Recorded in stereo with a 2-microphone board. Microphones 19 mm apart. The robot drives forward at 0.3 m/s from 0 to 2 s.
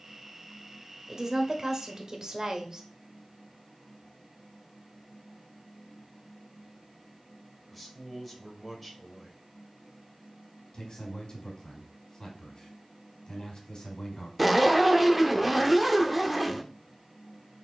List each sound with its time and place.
1.1 s a woman speaking: 30° right (ahead or behind), 1.5 m; by 2.9 s 35° right (ahead or behind), 1.3 m
7.7 s a man speaking: 10° left (ahead or behind), 2.5 m
10.7 s a man speaking: 40° left (ahead or behind), 3.5 m
14.4 s a zipper: 5° right (ahead or behind), 0.7 m